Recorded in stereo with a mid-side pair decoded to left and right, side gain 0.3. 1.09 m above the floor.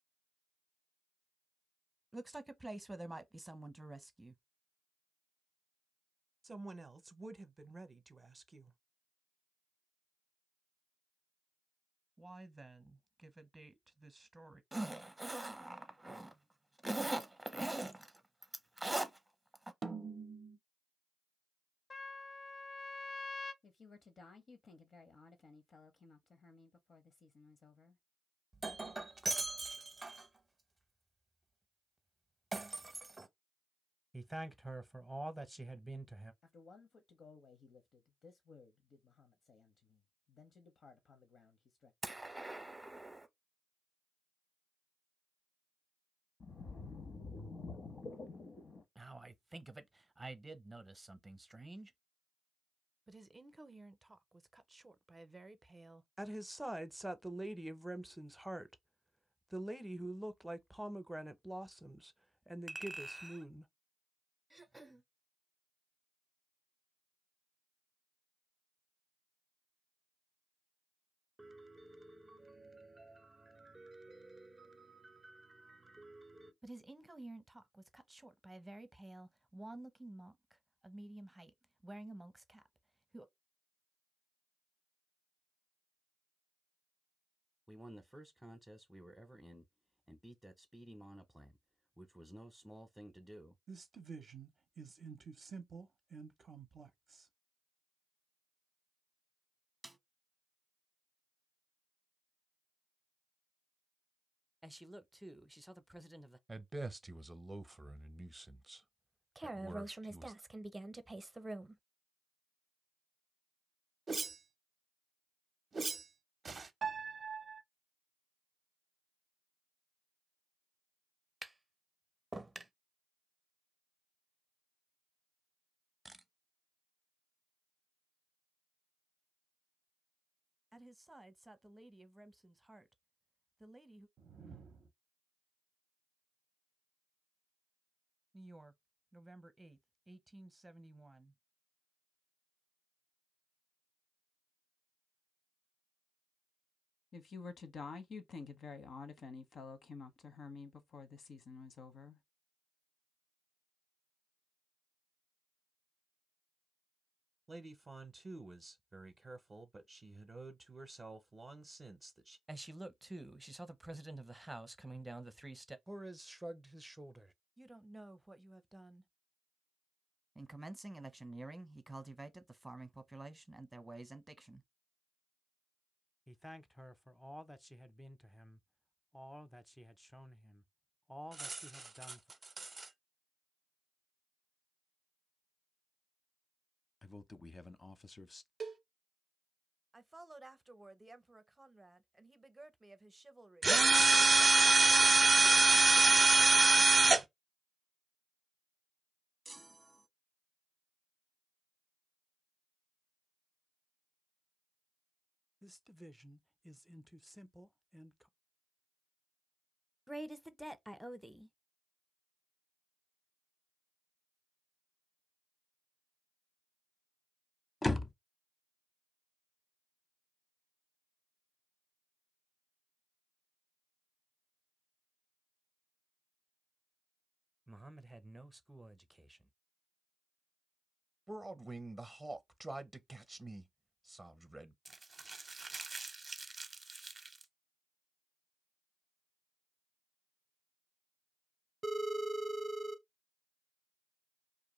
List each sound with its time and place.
2.1 s a woman speaking: 15° right, 0.7 m
6.4 s a woman speaking: 30° right, 0.6 m
12.2 s a woman speaking: 15° right, 0.7 m
14.7 s a zipper: 10° right, 0.7 m
19.8 s a snare drum: 35° right, 0.5 m
21.9 s a trumpet: 60° left, 0.6 m
23.6 s a woman speaking: 60° left, 0.5 m
28.5 s breaking glass: 25° right, 0.6 m
34.1 s a man speaking: 10° right, 0.6 m
36.4 s a man speaking: 70° left, 0.6 m
42.0 s a gunshot: 10° right, 0.7 m
46.4 s a splash: 60° left, 0.6 m
49.0 s a man speaking: 20° right, 0.6 m
53.1 s a woman speaking: 25° right, 0.5 m
56.2 s a woman speaking: 5° right, 0.6 m
62.7 s a clink: 5° right, 0.6 m
64.5 s throat clearing: 10° right, 0.7 m
71.4 s a piano: 30° right, 0.6 m
76.6 s a woman speaking: 15° right, 0.7 m
87.7 s a man speaking: straight ahead, 0.6 m
93.7 s a man speaking: 60° right, 0.5 m
99.8 s a snare drum: 15° right, 0.7 m
104.6 s a man speaking: straight ahead, 0.6 m
106.5 s a man speaking: 20° right, 0.6 m
109.3 s a woman speaking: 20° right, 0.6 m
114.1 s a whoosh: 50° right, 0.5 m
116.8 s a piano: 55° right, 0.5 m
121.4 s tapping: 20° right, 0.6 m
126.0 s a camera shutter: 15° right, 0.6 m
130.7 s a woman speaking: 10° right, 0.7 m
134.2 s a whoosh: 70° right, 0.5 m
138.3 s a woman speaking: 15° right, 0.7 m
147.1 s a woman speaking: 70° left, 0.6 m
157.5 s a man speaking: 30° right, 0.6 m
162.5 s a man speaking: 10° right, 0.6 m
165.9 s a man speaking: 10° right, 0.6 m
167.6 s a woman speaking: 15° right, 0.6 m
170.3 s a man speaking: 15° right, 0.7 m
176.3 s a man speaking: 10° left, 0.5 m
181.3 s cutlery clinking: 30° right, 0.6 m
187.0 s a man speaking: 35° left, 0.5 m
188.6 s a cowbell: 50° right, 0.5 m
189.9 s a woman speaking: 20° right, 0.6 m
193.6 s a drill: 35° right, 0.6 m
199.4 s a chime: 15° right, 0.7 m
205.6 s a man speaking: straight ahead, 0.5 m
210.1 s a woman speaking: straight ahead, 0.6 m
217.8 s a door slam: 30° left, 0.5 m
227.7 s a man speaking: 10° right, 0.6 m
231.3 s a man speaking: 15° right, 0.6 m
234.8 s crumpling: 35° right, 0.6 m
241.8 s a phone ringing: 25° right, 0.6 m